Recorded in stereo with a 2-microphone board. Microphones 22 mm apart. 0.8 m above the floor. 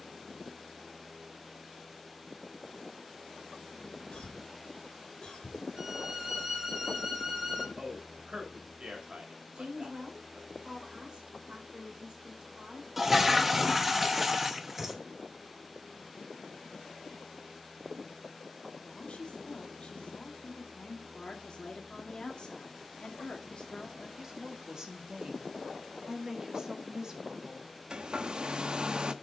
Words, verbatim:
Oh, perfect airtime. Like Doing that. well? Bob asked after an instant's pause. While she spoke, she saw through the pen bark was laid upon the outside, and earth was thrown where his hope was in vain. Why make yourself miserable?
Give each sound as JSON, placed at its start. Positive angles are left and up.
{"t": 4.1, "sound": "a cough", "side_deg": 60, "distance_m": 1.7}
{"t": 5.8, "sound": "a violin", "side_deg": -25, "distance_m": 3.0}
{"t": 7.8, "sound": "a man speaking", "side_deg": -60, "distance_m": 4.0}
{"t": 9.6, "sound": "a woman speaking", "side_deg": -65, "distance_m": 3.5}
{"t": 13.0, "sound": "a toilet flushing", "side_deg": -15, "distance_m": 0.8}
{"t": 18.8, "sound": "a woman speaking", "side_deg": 70, "distance_m": 1.4}
{"t": 21.1, "sound": "a woman speaking", "side_deg": 45, "distance_m": 1.9}
{"t": 24.2, "sound": "a woman speaking", "side_deg": -35, "distance_m": 1.3}
{"t": 27.9, "sound": "a hair dryer", "side_deg": -45, "distance_m": 0.5}